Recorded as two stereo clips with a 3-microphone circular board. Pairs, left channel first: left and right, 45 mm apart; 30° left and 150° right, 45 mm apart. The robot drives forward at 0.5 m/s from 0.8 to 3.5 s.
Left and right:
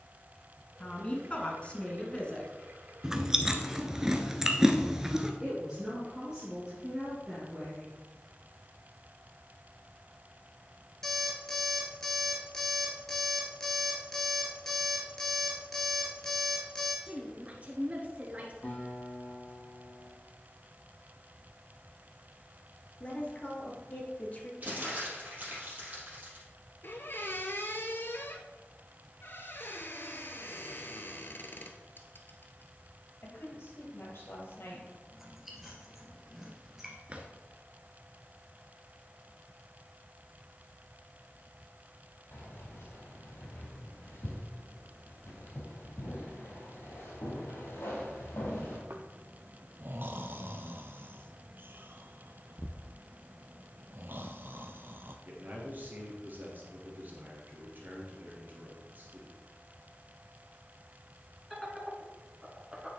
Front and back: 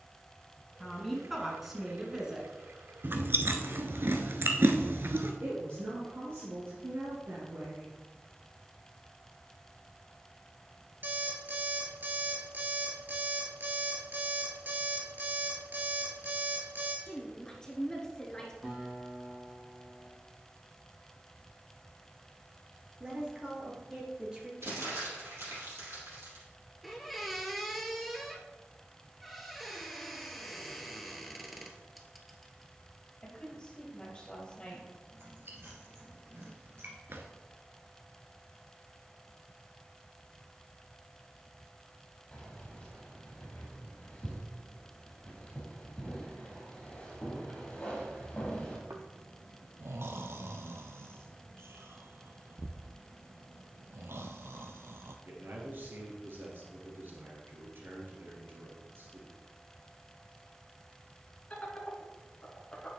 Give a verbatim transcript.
Tommy Fox made a visit. It was not possible to get out that way. Jimmy might have motorlight. Let us call it the tree. I couldn't sleep much last night. Yet neither seemed possessed with a desire to return to their interrupted sleep.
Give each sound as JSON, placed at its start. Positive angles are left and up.
{"t": 0.8, "sound": "a woman speaking", "azimuth_deg": 100, "distance_m": 1.4}
{"t": 3.0, "sound": "chewing", "azimuth_deg": -160, "distance_m": 0.7}
{"t": 5.4, "sound": "a woman speaking", "azimuth_deg": -160, "distance_m": 3.0}
{"t": 11.0, "sound": "an alarm clock", "azimuth_deg": 170, "distance_m": 1.7}
{"t": 17.1, "sound": "a woman speaking", "azimuth_deg": -40, "distance_m": 1.7}
{"t": 18.6, "sound": "a guitar", "azimuth_deg": 145, "distance_m": 3.0}
{"t": 23.0, "sound": "a woman speaking", "azimuth_deg": 145, "distance_m": 2.5}
{"t": 24.6, "sound": "crumpling", "azimuth_deg": -140, "distance_m": 4.5}
{"t": 26.8, "sound": "a squeak", "azimuth_deg": 120, "distance_m": 1.1}
{"t": 33.2, "sound": "a woman speaking", "azimuth_deg": 100, "distance_m": 3.5}
{"t": 35.1, "sound": "chewing", "azimuth_deg": -175, "distance_m": 2.5}
{"t": 37.1, "sound": "a drawer", "azimuth_deg": -145, "distance_m": 1.2}
{"t": 42.3, "sound": "keys jangling", "azimuth_deg": 95, "distance_m": 3.0}
{"t": 48.9, "sound": "snoring", "azimuth_deg": -125, "distance_m": 0.8}
{"t": 55.2, "sound": "a man speaking", "azimuth_deg": -125, "distance_m": 3.0}
{"t": 61.5, "sound": "laughter", "azimuth_deg": -10, "distance_m": 1.4}